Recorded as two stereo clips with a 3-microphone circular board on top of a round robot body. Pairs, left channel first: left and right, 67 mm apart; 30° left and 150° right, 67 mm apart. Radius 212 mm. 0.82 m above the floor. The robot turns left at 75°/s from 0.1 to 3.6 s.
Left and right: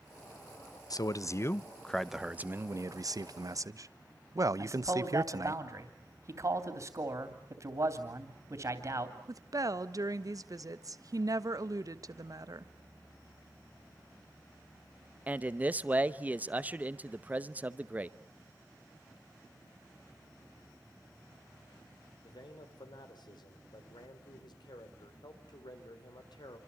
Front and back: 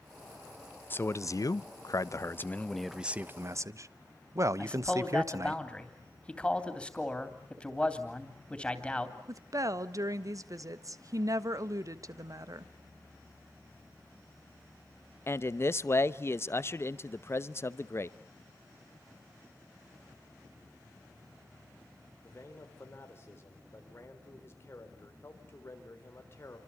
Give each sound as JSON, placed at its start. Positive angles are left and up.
{"t": 0.9, "sound": "a man speaking", "azimuth_deg": 85, "distance_m": 1.1}
{"t": 4.6, "sound": "a man speaking", "azimuth_deg": -45, "distance_m": 3.0}
{"t": 9.3, "sound": "a woman speaking", "azimuth_deg": -120, "distance_m": 1.6}
{"t": 15.3, "sound": "a man speaking", "azimuth_deg": -20, "distance_m": 1.1}
{"t": 22.2, "sound": "a man speaking", "azimuth_deg": 85, "distance_m": 4.5}